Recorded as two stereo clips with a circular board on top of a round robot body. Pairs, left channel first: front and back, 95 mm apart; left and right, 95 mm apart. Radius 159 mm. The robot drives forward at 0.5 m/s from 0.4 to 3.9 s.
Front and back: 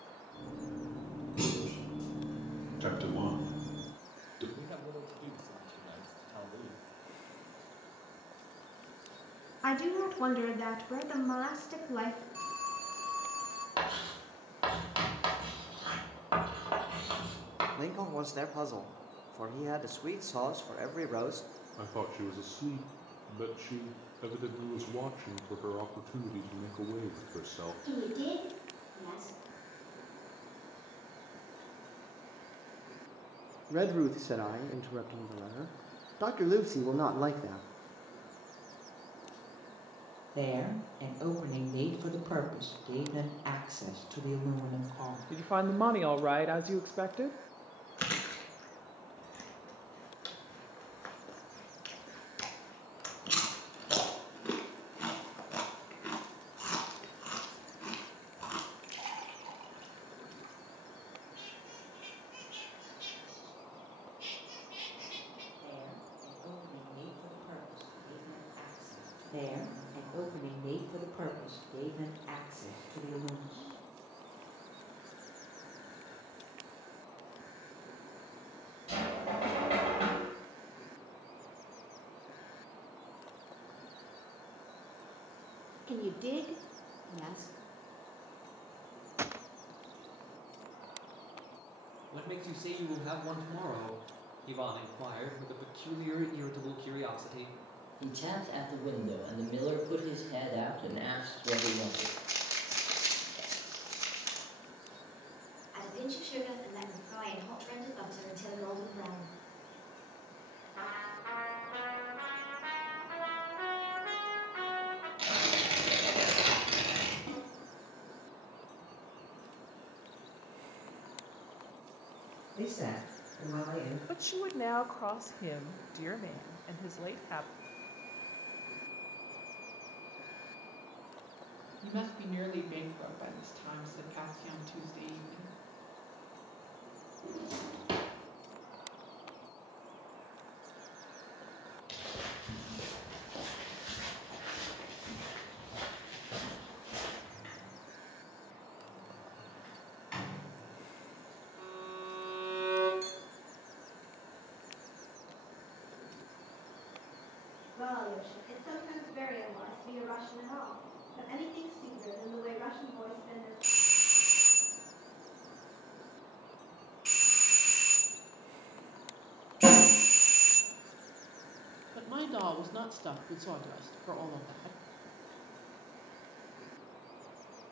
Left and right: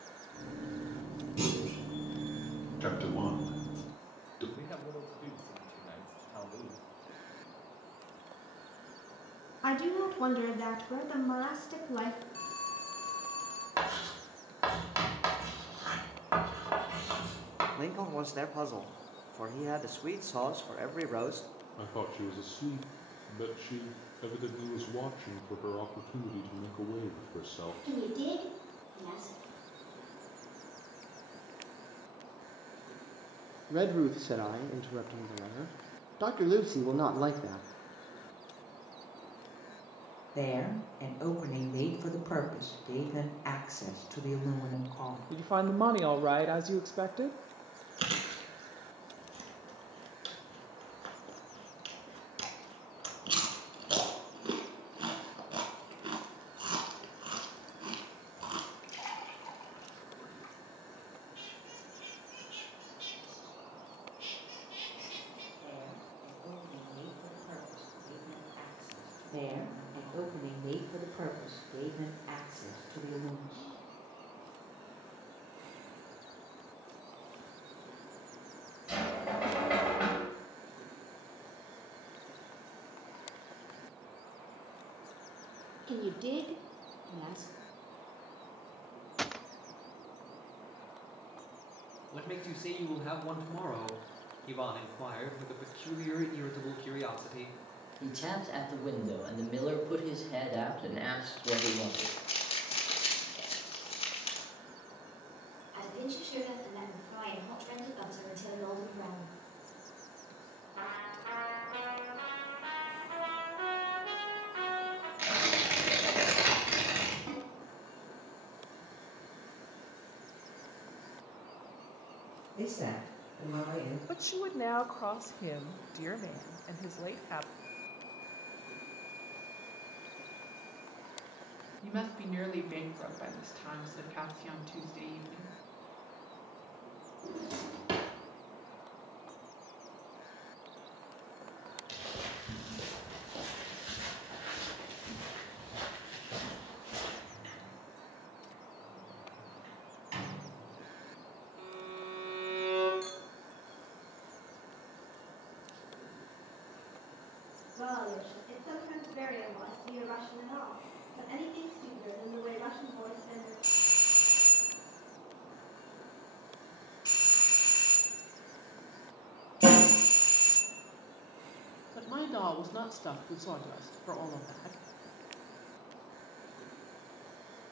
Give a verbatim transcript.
Chapter one. I do not wonder that where the monastic life Lincoln was their puzzle, for he had a sweet sauce for every roast. I thought she was asleep, but she evidently was watching for her opportunity to make a way for herself. And you did? Yes. Redruth, said I, interrupting the letter. Doctor Lucy will not like that. There, an opening made for the purpose gave them access to the aluminum car. Did you find the money all right, as you expected? There, an opening made for the purpose gave them access to the aluminum. Can you dig? Yes. What makes you say you will have one tomorrow? Ivan inquired with a peculiar, irritable curiosity. He tapped at the window, and the miller put his head out and asked what he wanted. Add a pinch of sugar and let them fry in hot rendered butter until a golden brown. They sat, and while I ate... But you would now cross him, dear man, and his late habit. You must be nearly bankrupt by this time, said Patsy on Tuesday evening. Well, Alyosha, it's sometimes very unwise to be a Russian at all. But anything stupider than the way Russian boys spend their... But my doll was not stuffed with sawdust for all of that.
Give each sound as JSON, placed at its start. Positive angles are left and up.
{"t": 1.4, "sound": "a clunk", "azimuth_deg": -75, "distance_m": 3.5}
{"t": 2.8, "sound": "a man speaking", "azimuth_deg": 160, "distance_m": 2.5}
{"t": 4.5, "sound": "a man speaking", "azimuth_deg": 160, "distance_m": 1.7}
{"t": 9.6, "sound": "a woman speaking", "azimuth_deg": 75, "distance_m": 1.2}
{"t": 12.3, "sound": "a phone ringing", "azimuth_deg": 105, "distance_m": 1.5}
{"t": 13.8, "sound": "writing", "azimuth_deg": -145, "distance_m": 2.0}
{"t": 17.8, "sound": "a man speaking", "azimuth_deg": -140, "distance_m": 0.9}
{"t": 21.8, "sound": "a man speaking", "azimuth_deg": 125, "distance_m": 0.6}
{"t": 27.8, "sound": "a woman speaking", "azimuth_deg": -130, "distance_m": 2.5}
{"t": 33.7, "sound": "a man speaking", "azimuth_deg": -125, "distance_m": 0.7}
{"t": 40.4, "sound": "a woman speaking", "azimuth_deg": 145, "distance_m": 1.3}
{"t": 45.3, "sound": "a woman speaking", "azimuth_deg": -110, "distance_m": 0.5}
{"t": 48.0, "sound": "chewing", "azimuth_deg": -75, "distance_m": 1.4}
{"t": 53.3, "sound": "chewing", "azimuth_deg": -75, "distance_m": 1.5}
{"t": 58.8, "sound": "a splash", "azimuth_deg": 145, "distance_m": 0.7}
{"t": 61.4, "sound": "a squeak", "azimuth_deg": -110, "distance_m": 4.0}
{"t": 65.6, "sound": "a woman speaking", "azimuth_deg": -130, "distance_m": 2.0}
{"t": 69.3, "sound": "a woman speaking", "azimuth_deg": -120, "distance_m": 1.3}
{"t": 73.5, "sound": "whispering", "azimuth_deg": 170, "distance_m": 4.0}
{"t": 78.9, "sound": "knocking", "azimuth_deg": -165, "distance_m": 4.0}
{"t": 85.9, "sound": "a woman speaking", "azimuth_deg": -110, "distance_m": 0.8}
{"t": 89.2, "sound": "a gunshot", "azimuth_deg": 175, "distance_m": 0.5}
{"t": 92.1, "sound": "a man speaking", "azimuth_deg": 165, "distance_m": 1.3}
{"t": 98.0, "sound": "a man speaking", "azimuth_deg": -175, "distance_m": 1.9}
{"t": 101.4, "sound": "crumpling", "azimuth_deg": 120, "distance_m": 1.0}
{"t": 105.7, "sound": "a woman speaking", "azimuth_deg": -95, "distance_m": 5.0}
{"t": 110.8, "sound": "a trumpet", "azimuth_deg": -115, "distance_m": 2.5}
{"t": 115.2, "sound": "tearing paper", "azimuth_deg": -155, "distance_m": 1.6}
{"t": 117.3, "sound": "a snare drum", "azimuth_deg": -140, "distance_m": 0.9}
{"t": 122.5, "sound": "a man speaking", "azimuth_deg": -115, "distance_m": 5.5}
{"t": 124.1, "sound": "a woman speaking", "azimuth_deg": 45, "distance_m": 0.6}
{"t": 127.6, "sound": "a flute", "azimuth_deg": -150, "distance_m": 4.5}
{"t": 131.8, "sound": "a woman speaking", "azimuth_deg": -170, "distance_m": 1.9}
{"t": 137.2, "sound": "a drawer", "azimuth_deg": -135, "distance_m": 0.8}
{"t": 141.9, "sound": "footsteps", "azimuth_deg": -95, "distance_m": 1.1}
{"t": 147.2, "sound": "a sliding door", "azimuth_deg": -80, "distance_m": 1.2}
{"t": 151.6, "sound": "a violin", "azimuth_deg": -105, "distance_m": 0.8}
{"t": 153.0, "sound": "a clink", "azimuth_deg": 175, "distance_m": 0.8}
{"t": 157.8, "sound": "a woman speaking", "azimuth_deg": -90, "distance_m": 3.0}
{"t": 163.6, "sound": "a doorbell", "azimuth_deg": 90, "distance_m": 0.7}
{"t": 169.6, "sound": "a snare drum", "azimuth_deg": -85, "distance_m": 4.0}
{"t": 171.9, "sound": "a woman speaking", "azimuth_deg": 140, "distance_m": 1.1}